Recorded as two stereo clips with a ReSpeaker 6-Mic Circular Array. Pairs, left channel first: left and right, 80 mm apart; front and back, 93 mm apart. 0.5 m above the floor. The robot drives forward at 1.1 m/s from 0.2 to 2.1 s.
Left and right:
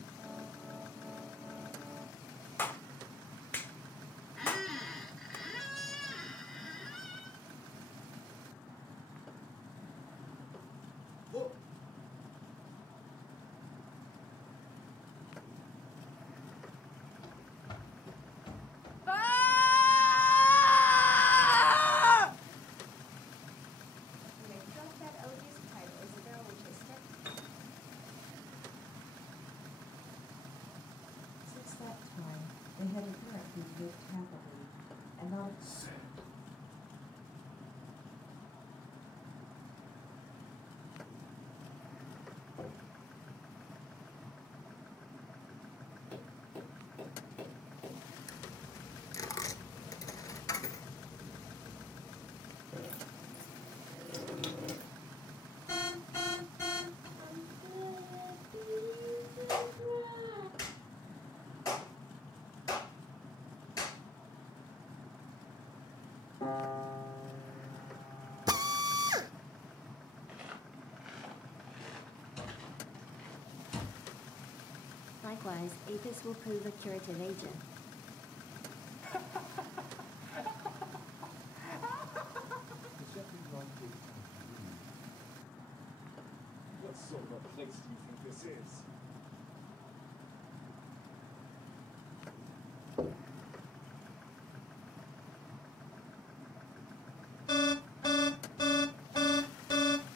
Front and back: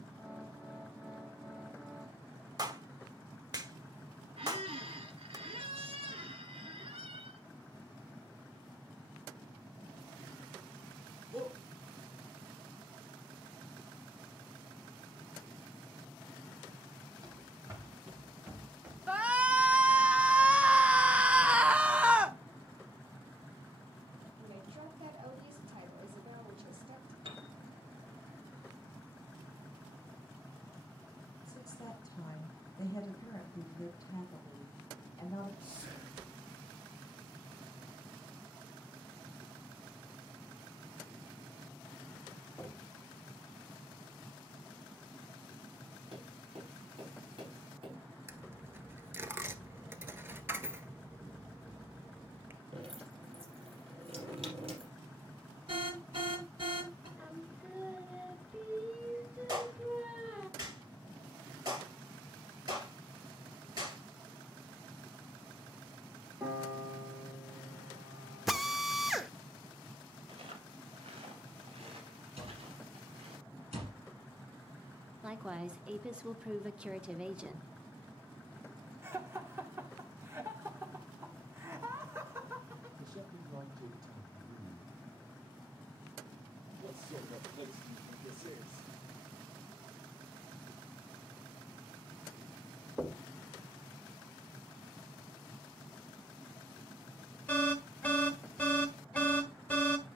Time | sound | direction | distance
2.6 | a clap | 145° left | 0.8 m
4.4 | a squeak | 175° left | 1.2 m
11.3 | a shout | 155° left | 7 m
17.2 | running footsteps | 125° left | 2.5 m
19.1 | a shout | 120° left | 0.7 m
24.4 | a woman speaking | 170° left | 3 m
27.2 | a piano | 160° right | 2 m
31.4 | a woman speaking | 45° left | 3 m
35.6 | whispering | 110° left | 4.5 m
42.6 | knocking | 70° left | 2.5 m
46.1 | tapping | 160° left | 5.5 m
48.3 | a dropped coin | 120° left | 0.7 m
52.7 | dripping | 165° left | 4 m
55.7 | an alarm | 145° left | 6 m
57.2 | singing | 105° right | 1.6 m
59.5 | a clap | 135° left | 8.5 m
66.4 | a piano | 110° left | 3.5 m
68.5 | a drill | 95° right | 0.6 m
70.3 | footsteps | 170° right | 2.5 m
72.4 | an alarm clock | 175° left | 5 m
75.2 | a woman speaking | 115° left | 0.7 m
79.0 | laughter | 150° left | 1.5 m
83.0 | a man speaking | 155° left | 2.0 m
86.8 | a man speaking | 145° left | 8.5 m
93.0 | knocking | 105° right | 1.1 m
97.5 | an alarm | 70° left | 1.4 m